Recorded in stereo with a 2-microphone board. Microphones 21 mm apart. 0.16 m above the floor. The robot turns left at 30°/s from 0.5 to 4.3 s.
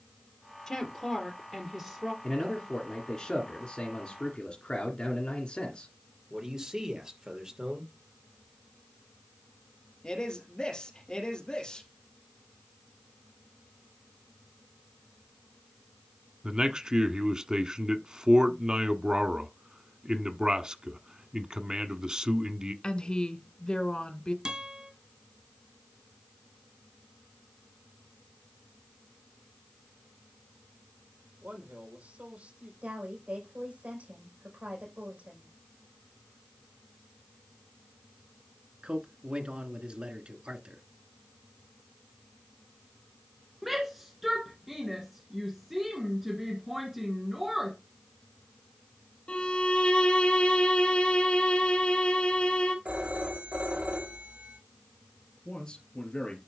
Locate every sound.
0.7 s a woman speaking: 15° left, 4 m; by 2.1 s 30° right, 4 m
2.2 s a man speaking: 175° left, 2.5 m; by 5.9 s 115° left, 2.5 m
6.3 s a man speaking: 30° right (ahead or behind), 3.5 m
10.0 s a man speaking: 35° left (ahead or behind), 4 m
16.4 s a man speaking: 30° right (ahead or behind), 1.1 m
22.8 s a woman speaking: 40° left (ahead or behind), 1.4 m
24.4 s a guitar: 40° right (ahead or behind), 2 m
31.4 s a man speaking: 75° right (ahead or behind), 6.5 m
32.8 s a woman speaking: 80° right, 7 m
38.8 s a man speaking: 50° right (ahead or behind), 1.8 m
43.6 s a shout: 5° right (ahead or behind), 1.9 m
49.3 s a violin: 50° left (ahead or behind), 2 m
52.9 s a phone ringing: 70° right (ahead or behind), 6.5 m
55.5 s a man speaking: 40° left (ahead or behind), 3 m